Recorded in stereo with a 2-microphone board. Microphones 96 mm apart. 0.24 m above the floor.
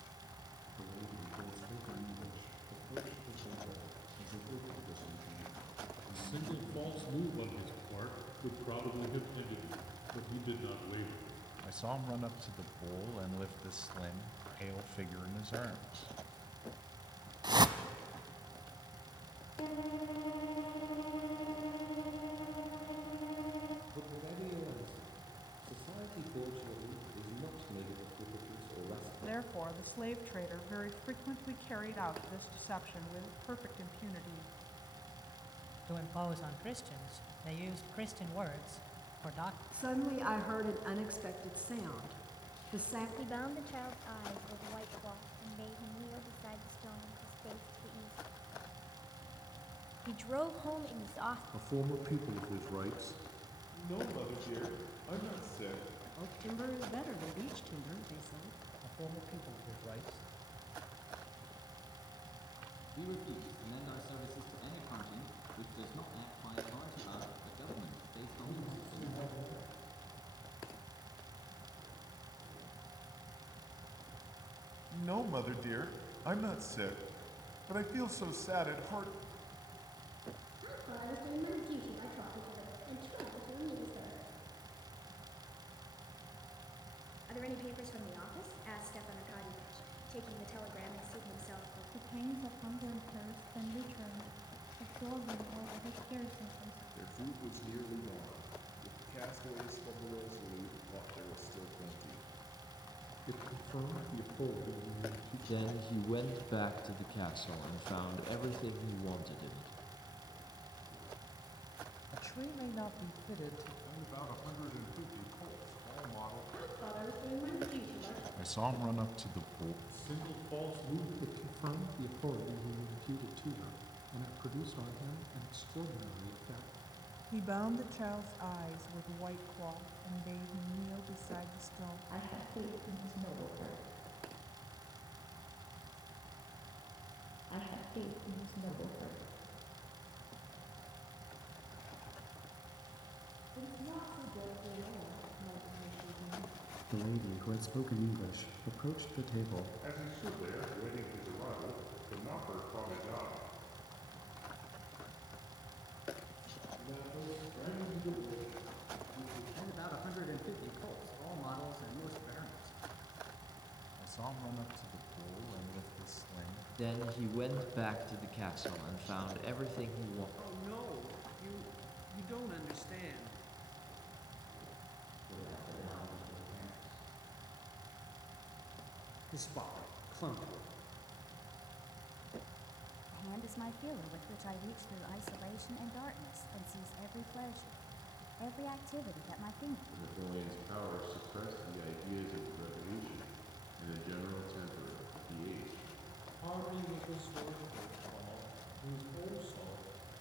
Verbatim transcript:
可为宇宙超凡力的不可求的，其实不同的神经。Simple false move on his part would probably have ended him, but he did not waver. I saw him run up to the bull and lift the slim, pale figure in his arms. But whatever your answer, society fortunately is not made up of hypocrites or rascals. Therefore, the slave trader very frequently carried out this deception with perfect impunity. To impose on Christians, they used Christian words for doctrine. Suddenly I heard an unexpected sound. The sound. He bound the child's eyes with a white cloth and made him kneel beside the stone to face the east. He drove home exhausted. A former pupil of his writes, "No, Mother dear, I'm not sick." Oak timber is better than beech timber, they said. A former pupil of his writes, "We refuse to lend our services to any party which does not act by authority of the government based on the Constitution." No, Mother dear, I'm not sick, but I feel so sad at heart. I was doing my duty by talking to her and tried to amuse her. Are there any papers from the office? Asked Stepan Arkadyevich, taking the telegram and seating himself. The pains of hunger and thirst then returned. The children already scared themselves. Their food was nearly gone. With the castaways of the Resolute, thought there was still plenty. It confirmed the authority of the teacher. Then he went back to the castle and found everything he wanted in it. A tree may not be fitted to only about one hundred fifty colts, all model. I thought I was doing my duty. I saw him run up to the bull. Single false move that confirmed the authority he imputed to them, and it produced on him an extraordinary effect. He bound the child's eyes with white cloth and bade him kneel beside the stone. I had faith in his noble heart. I had faith in his noble heart. It's not so good for all, the lady who had spoken English approached the table. As he stood there, waiting his arrival, the knocker caught his eye. And about one hundred fifty colts, all models and most variants. I saw him run up to the pool and lift the sling. Then he went back to the castle and found everything he wanted. Oh no, you you don't understand. His father clung to it. The hand is my feeler with which I reach through isolation and darkness and seize every pleasure, every activity at my fingertips. Napoleon's power suppressed the ideas of the revolution and the general temper of the age. Poverty was the sword of Paul, whose whole soul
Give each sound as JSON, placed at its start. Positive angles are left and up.
{"t": 0.8, "sound": "a man speaking", "side_deg": -55, "distance_m": 7.0}
{"t": 6.1, "sound": "a man speaking", "side_deg": 60, "distance_m": 4.0}
{"t": 11.6, "sound": "a man speaking", "side_deg": -10, "distance_m": 1.1}
{"t": 17.4, "sound": "a whoosh", "side_deg": -50, "distance_m": 1.1}
{"t": 19.6, "sound": "a violin", "side_deg": 65, "distance_m": 2.0}
{"t": 23.9, "sound": "a man speaking", "side_deg": -75, "distance_m": 4.5}
{"t": 29.2, "sound": "a woman speaking", "side_deg": 20, "distance_m": 1.5}
{"t": 35.9, "sound": "a man speaking", "side_deg": 0, "distance_m": 1.2}
{"t": 39.7, "sound": "a woman speaking", "side_deg": -15, "distance_m": 2.5}
{"t": 43.2, "sound": "a woman speaking", "side_deg": 15, "distance_m": 1.2}
{"t": 50.1, "sound": "a woman speaking", "side_deg": -5, "distance_m": 1.0}
{"t": 51.5, "sound": "a man speaking", "side_deg": -35, "distance_m": 2.5}
{"t": 53.7, "sound": "a man speaking", "side_deg": 30, "distance_m": 6.0}
{"t": 56.2, "sound": "a woman speaking", "side_deg": 10, "distance_m": 2.0}
{"t": 58.8, "sound": "a man speaking", "side_deg": 0, "distance_m": 1.6}
{"t": 63.0, "sound": "a man speaking", "side_deg": 50, "distance_m": 2.5}
{"t": 68.3, "sound": "a man speaking", "side_deg": 75, "distance_m": 9.0}
{"t": 74.9, "sound": "a man speaking", "side_deg": -35, "distance_m": 1.7}
{"t": 80.6, "sound": "a woman speaking", "side_deg": -65, "distance_m": 4.5}
{"t": 87.3, "sound": "a woman speaking", "side_deg": 10, "distance_m": 4.0}
{"t": 91.9, "sound": "a woman speaking", "side_deg": -20, "distance_m": 1.6}
{"t": 97.0, "sound": "a man speaking", "side_deg": 25, "distance_m": 4.5}
{"t": 103.3, "sound": "a man speaking", "side_deg": 65, "distance_m": 4.0}
{"t": 105.5, "sound": "a man speaking", "side_deg": 60, "distance_m": 2.0}
{"t": 112.1, "sound": "a woman speaking", "side_deg": 35, "distance_m": 1.5}
{"t": 113.8, "sound": "a man speaking", "side_deg": 40, "distance_m": 2.5}
{"t": 116.5, "sound": "a woman speaking", "side_deg": 15, "distance_m": 8.0}
{"t": 118.4, "sound": "a man speaking", "side_deg": -5, "distance_m": 1.4}
{"t": 119.8, "sound": "a man speaking", "side_deg": 25, "distance_m": 7.5}
{"t": 121.2, "sound": "a man speaking", "side_deg": -55, "distance_m": 2.5}
{"t": 127.3, "sound": "a woman speaking", "side_deg": -35, "distance_m": 1.1}
{"t": 132.1, "sound": "a woman speaking", "side_deg": -40, "distance_m": 7.0}
{"t": 137.5, "sound": "a woman speaking", "side_deg": 80, "distance_m": 5.5}
{"t": 143.6, "sound": "a woman speaking", "side_deg": -60, "distance_m": 5.5}
{"t": 146.9, "sound": "a man speaking", "side_deg": 45, "distance_m": 2.5}
{"t": 149.8, "sound": "a man speaking", "side_deg": -35, "distance_m": 7.0}
{"t": 156.8, "sound": "a man speaking", "side_deg": 50, "distance_m": 8.5}
{"t": 159.5, "sound": "a man speaking", "side_deg": 45, "distance_m": 3.5}
{"t": 164.0, "sound": "a man speaking", "side_deg": 35, "distance_m": 1.9}
{"t": 166.8, "sound": "a man speaking", "side_deg": -5, "distance_m": 2.0}
{"t": 170.4, "sound": "a woman speaking", "side_deg": -10, "distance_m": 3.0}
{"t": 175.3, "sound": "a man speaking", "side_deg": -50, "distance_m": 9.0}
{"t": 179.3, "sound": "a man speaking", "side_deg": 40, "distance_m": 3.5}
{"t": 183.1, "sound": "a woman speaking", "side_deg": 35, "distance_m": 1.2}
{"t": 189.9, "sound": "a man speaking", "side_deg": -65, "distance_m": 3.5}
{"t": 196.4, "sound": "a man speaking", "side_deg": 80, "distance_m": 8.0}